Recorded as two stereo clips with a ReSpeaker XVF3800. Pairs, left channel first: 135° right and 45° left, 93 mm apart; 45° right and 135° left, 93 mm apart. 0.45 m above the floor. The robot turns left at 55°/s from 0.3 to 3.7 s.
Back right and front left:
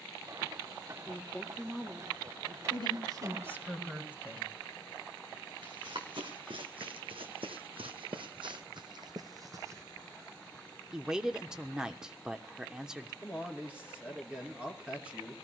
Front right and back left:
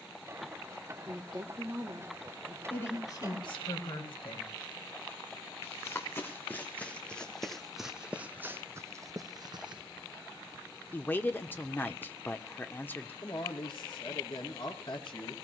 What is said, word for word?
In just a moment, the fitting steps for birthday. He waited until night, but her answer... Come on, they said again. I'll catch you.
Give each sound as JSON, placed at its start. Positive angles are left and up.
{"t": 1.1, "sound": "a woman speaking", "azimuth_deg": 170, "distance_m": 1.4}
{"t": 2.7, "sound": "a woman speaking", "azimuth_deg": 25, "distance_m": 5.5}
{"t": 5.6, "sound": "running footsteps", "azimuth_deg": 15, "distance_m": 2.0}
{"t": 10.9, "sound": "a man speaking", "azimuth_deg": -25, "distance_m": 0.9}
{"t": 13.2, "sound": "a man speaking", "azimuth_deg": -30, "distance_m": 5.0}